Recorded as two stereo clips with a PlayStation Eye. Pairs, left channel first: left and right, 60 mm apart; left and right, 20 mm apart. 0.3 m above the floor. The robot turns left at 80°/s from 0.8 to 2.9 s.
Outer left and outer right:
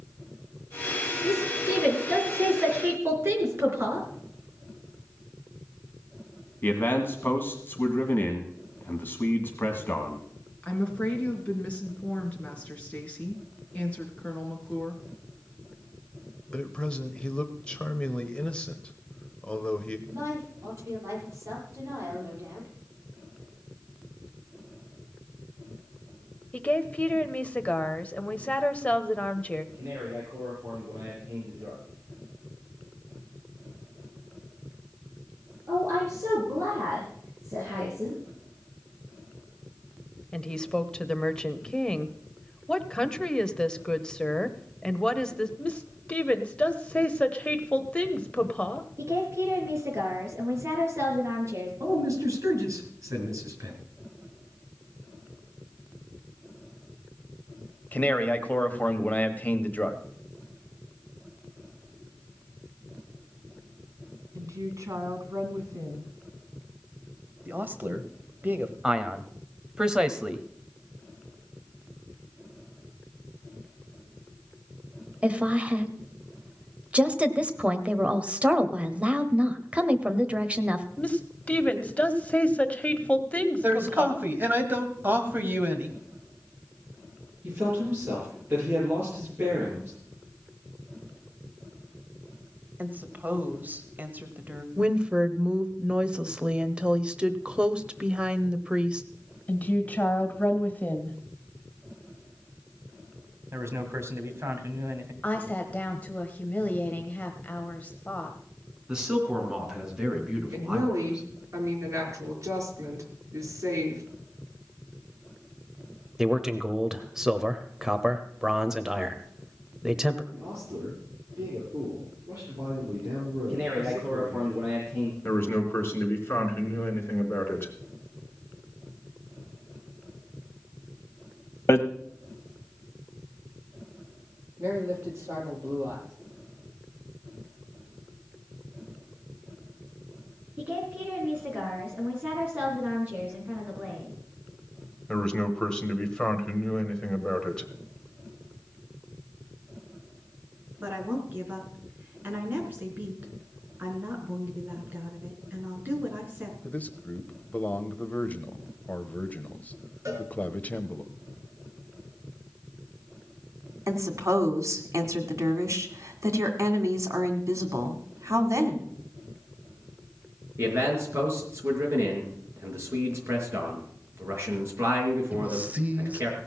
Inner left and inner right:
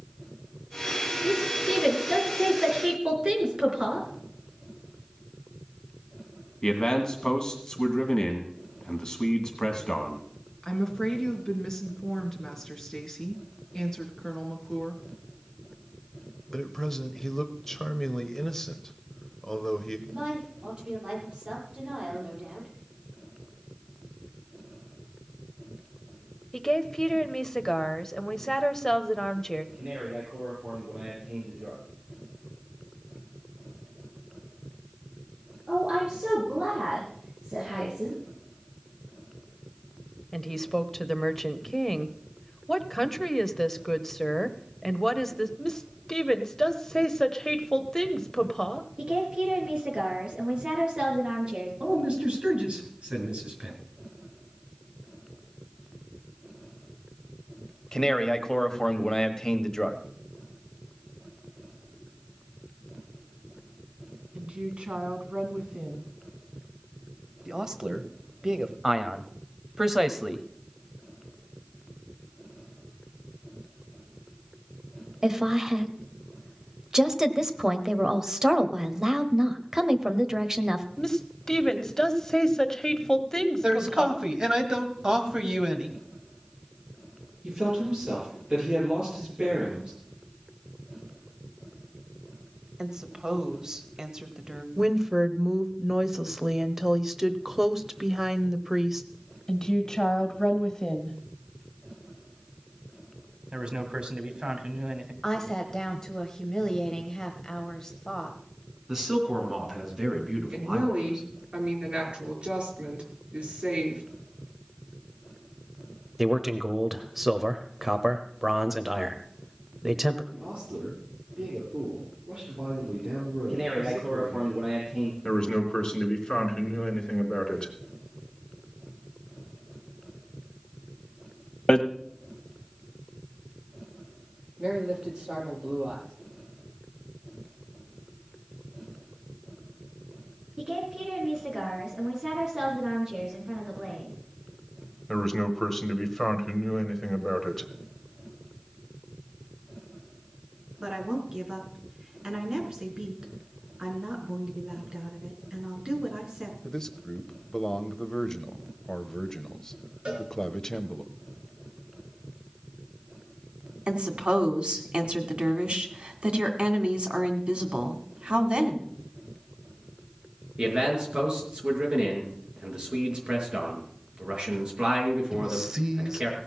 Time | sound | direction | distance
1.2 | a woman speaking | 75° left (ahead or behind) | 5 m
6.6 | a man speaking | 35° left (ahead or behind) | 2 m
10.6 | a woman speaking | 25° left (ahead or behind) | 3.5 m
16.5 | a man speaking | 20° left (ahead or behind) | 0.9 m
20.1 | a woman speaking | 55° right (ahead or behind) | 8.5 m
26.5 | a woman speaking | 25° left (ahead or behind) | 1.0 m
29.7 | a man speaking | 55° right (ahead or behind) | 7 m
35.7 | a woman speaking | 65° right (ahead or behind) | 8.5 m
40.3 | a woman speaking | 15° left (ahead or behind) | 0.9 m
45.6 | a woman speaking | 25° left (ahead or behind) | 0.9 m
49.0 | a woman speaking | 50° right (ahead or behind) | 5 m
51.8 | a man speaking | 65° right (ahead or behind) | 5 m
57.9 | a man speaking | 30° left (ahead or behind) | 1.4 m
64.3 | a woman speaking | 65° right (ahead or behind) | 2.5 m
67.5 | a man speaking | 35° right (ahead or behind) | 1.2 m
68.8 | a man speaking | 10° right (ahead or behind) | 1.2 m
75.2 | a woman speaking | 20° right (ahead or behind) | 1.0 m
81.0 | a woman speaking | 25° left (ahead or behind) | 1.5 m
83.6 | a man speaking | 35° right (ahead or behind) | 1.8 m
87.4 | a man speaking | 45° right (ahead or behind) | 8 m
92.8 | a woman speaking | 30° right (ahead or behind) | 1.4 m
94.8 | a woman speaking | 15° right (ahead or behind) | 0.9 m
99.5 | a woman speaking | 30° left (ahead or behind) | 1.8 m
103.5 | a man speaking | 50° right (ahead or behind) | 1.9 m
105.2 | a woman speaking | 25° left (ahead or behind) | 1.3 m
108.9 | a man speaking | 15° right (ahead or behind) | 4 m
110.5 | a woman speaking | 60° right (ahead or behind) | 5 m
116.2 | a man speaking | 10° right (ahead or behind) | 0.9 m
120.3 | a man speaking | 55° right (ahead or behind) | 7.5 m
123.5 | a man speaking | 35° right (ahead or behind) | 3.5 m
125.2 | a man speaking | 35° left (ahead or behind) | 3.5 m
131.7 | hammering | 50° left (ahead or behind) | 1.1 m
134.6 | a man speaking | 45° right (ahead or behind) | 8 m
140.6 | a woman speaking | 30° right (ahead or behind) | 3.5 m
145.1 | a man speaking | 15° left (ahead or behind) | 1.6 m
150.8 | a woman speaking | 35° right (ahead or behind) | 4 m
156.6 | a man speaking | 30° left (ahead or behind) | 1.0 m
160.1 | a cowbell | 55° right (ahead or behind) | 3.5 m
163.9 | a woman speaking | 65° right (ahead or behind) | 2 m
170.6 | a man speaking | 45° right (ahead or behind) | 5.5 m
175.3 | a man speaking | 30° right (ahead or behind) | 1.2 m